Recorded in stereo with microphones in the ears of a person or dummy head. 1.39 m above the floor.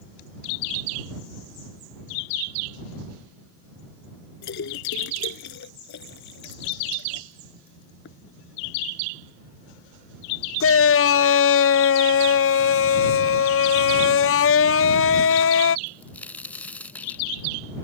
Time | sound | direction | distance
4.4 | a splash | 60° left (ahead or behind) | ?
10.6 | a shout | 65° left (ahead or behind) | ?
15.9 | a crack | 10° left (ahead or behind) | ?